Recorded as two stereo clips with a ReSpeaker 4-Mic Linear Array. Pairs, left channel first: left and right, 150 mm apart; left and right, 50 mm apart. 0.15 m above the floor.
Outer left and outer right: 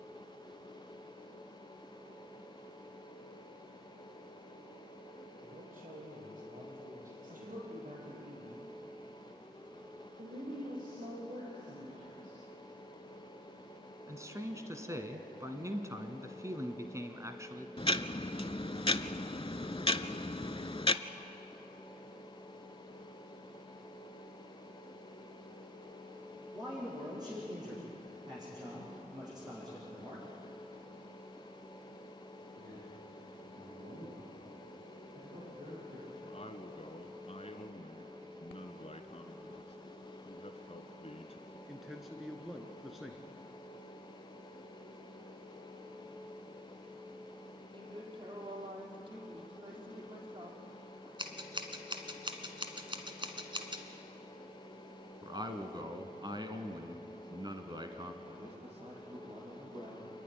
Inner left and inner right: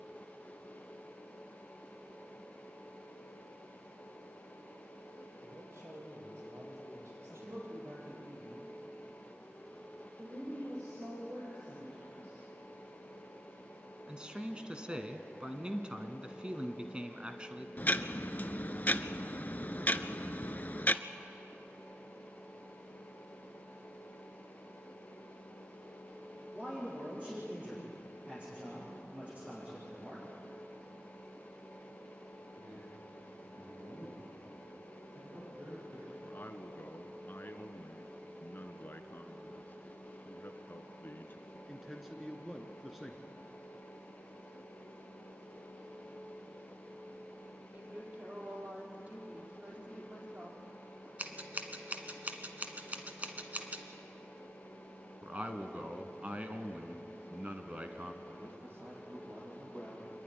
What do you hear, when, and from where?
5.4 s a man speaking: 65° right (ahead or behind), 6.5 m
7.3 s a man speaking: 65° right (ahead or behind), 4.5 m
10.2 s a woman speaking: 60° right (ahead or behind), 5.5 m
14.1 s a man speaking: 20° right (ahead or behind), 1.5 m
17.8 s ticking: 35° left (ahead or behind), 0.6 m
26.5 s a man speaking: 25° right (ahead or behind), 7 m
32.5 s a man speaking: 85° right, 10 m
36.2 s a man speaking: 45° left (ahead or behind), 1.5 m
41.7 s a man speaking: centre (ahead or behind), 1.5 m
47.7 s a woman speaking: 35° right (ahead or behind), 3.5 m
51.2 s scissors: 35° right (ahead or behind), 1.7 m
55.2 s a man speaking: 30° right (ahead or behind), 1.8 m
58.2 s a man speaking: 40° right (ahead or behind), 7 m